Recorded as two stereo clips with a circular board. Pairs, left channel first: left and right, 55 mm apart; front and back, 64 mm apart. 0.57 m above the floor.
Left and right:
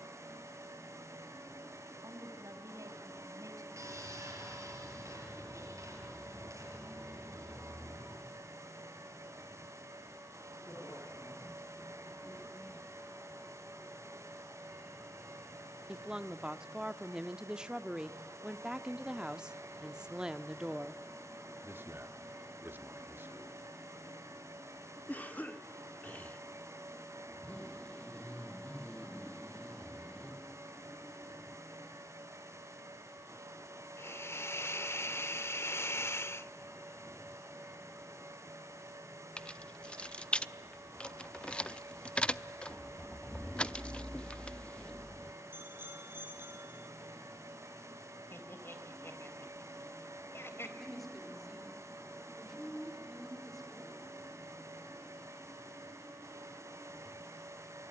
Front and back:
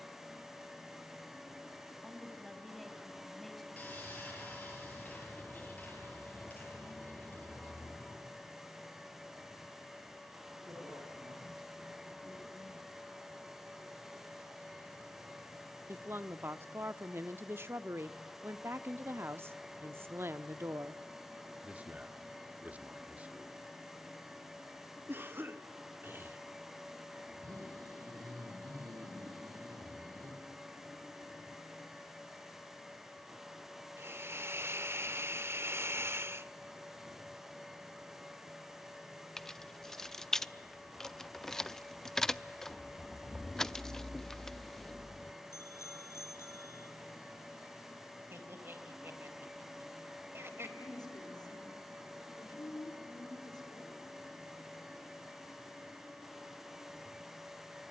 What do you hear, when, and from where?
2.0 s a woman speaking: 90° right, 3 m
3.8 s sawing: 70° right, 9 m
10.6 s a man speaking: 140° left, 9.5 m
15.9 s a woman speaking: 160° right, 0.8 m
21.6 s a man speaking: 120° right, 1.4 m
25.1 s a cough: 135° left, 1.5 m
27.3 s a zipper: 150° left, 6 m
34.0 s a hiss: 130° left, 0.5 m
39.4 s keys jangling: 65° left, 0.5 m
45.5 s a bicycle bell: 45° right, 4 m
48.3 s laughter: 130° left, 3.5 m
50.8 s a woman speaking: straight ahead, 9 m